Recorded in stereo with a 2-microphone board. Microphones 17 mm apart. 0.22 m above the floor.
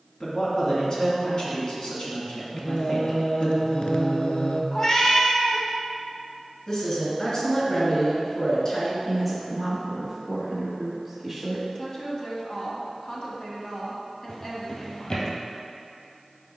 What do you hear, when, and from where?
0.2 s a man speaking: 50° left (ahead or behind), 2 m
2.5 s singing: 70° left (ahead or behind), 0.6 m
4.7 s a cat meowing: 35° left (ahead or behind), 0.7 m
6.7 s a woman speaking: 45° left (ahead or behind), 2 m
9.1 s a woman speaking: centre (ahead or behind), 1.9 m
11.8 s a woman speaking: 40° left (ahead or behind), 1.5 m
14.3 s a drawer: 50° left (ahead or behind), 1.7 m